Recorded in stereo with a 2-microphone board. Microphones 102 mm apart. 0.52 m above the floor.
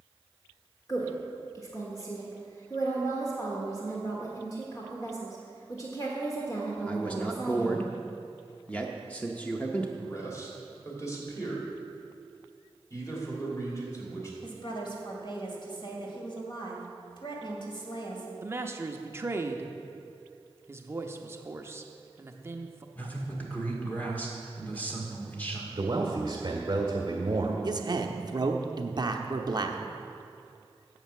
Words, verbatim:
Good, exclaimed the student, who had armed all his followers and had brought with him two copper vessels, which he carefully set down upon the I was not side. bored, yet since you have been... The rest have disappeared, either from the regions in which... His brothers forbade us to say that he was alive, threatening to slay us. The master is betrayed. His voice was hoarse, and a thin... Nothing but the green grass and the sunlight shine. The wealthy spent relatively more. His head, throat, and back were black.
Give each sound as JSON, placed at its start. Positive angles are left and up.
{"t": 0.9, "sound": "a woman speaking", "side_deg": 35, "distance_m": 1.3}
{"t": 6.9, "sound": "a man speaking", "side_deg": 15, "distance_m": 0.7}
{"t": 10.0, "sound": "a man speaking", "side_deg": 30, "distance_m": 2.5}
{"t": 14.4, "sound": "a woman speaking", "side_deg": 50, "distance_m": 2.0}
{"t": 18.4, "sound": "a man speaking", "side_deg": -25, "distance_m": 0.8}
{"t": 22.9, "sound": "a man speaking", "side_deg": 15, "distance_m": 1.7}
{"t": 25.7, "sound": "a man speaking", "side_deg": -35, "distance_m": 1.6}
{"t": 27.6, "sound": "a man speaking", "side_deg": -40, "distance_m": 0.9}